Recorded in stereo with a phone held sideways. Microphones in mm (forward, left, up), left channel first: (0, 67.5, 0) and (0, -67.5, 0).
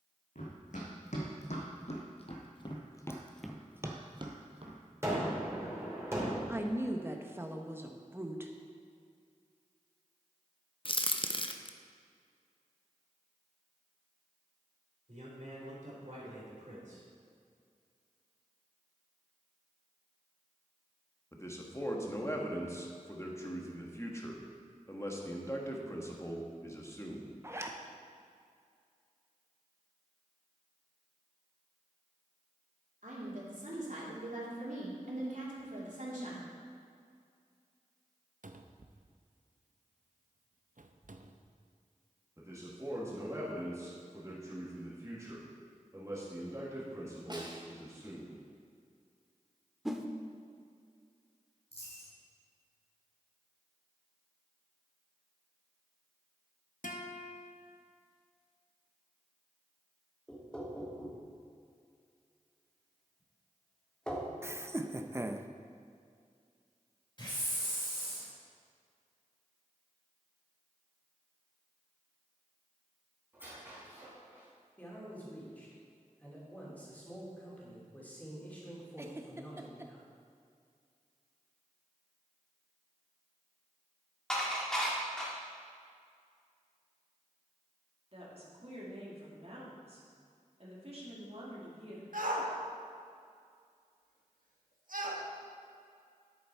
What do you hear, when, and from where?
0.3 s running footsteps: 65° left (ahead or behind), 3 m; by 4.8 s 50° right (ahead or behind), 1.6 m
5.0 s a gunshot: 20° right (ahead or behind), 3 m
6.5 s a woman speaking: 15° right (ahead or behind), 0.9 m
10.8 s a crack: 40° left (ahead or behind), 0.6 m
15.1 s a man speaking: 60° right (ahead or behind), 4 m
21.3 s a man speaking: 20° left (ahead or behind), 1.4 m
27.4 s a zipper: 20° right (ahead or behind), 0.8 m
33.0 s a woman speaking: 70° right (ahead or behind), 3 m
38.4 s a cupboard door: 70° right (ahead or behind), 0.6 m
42.4 s a man speaking: 20° right (ahead or behind), 2.5 m
47.3 s a snare drum: 30° right (ahead or behind), 1.2 m
49.9 s a whoosh: centre (ahead or behind), 0.8 m
51.7 s a dropped coin: 50° left (ahead or behind), 4 m
56.8 s a guitar: 70° left (ahead or behind), 0.9 m
60.3 s knocking: 5° left (ahead or behind), 1.3 m
64.4 s laughter: 20° right (ahead or behind), 0.7 m
67.2 s a hiss: 35° left (ahead or behind), 3.5 m
73.3 s a squeak: 15° right (ahead or behind), 4 m
74.8 s a man speaking: 10° left (ahead or behind), 3 m
79.0 s a giggle: 20° right (ahead or behind), 0.6 m
84.3 s dishes clattering: 5° left (ahead or behind), 2.0 m
88.1 s a woman speaking: 50° right (ahead or behind), 2.5 m
92.1 s a shout: 80° right, 1.9 m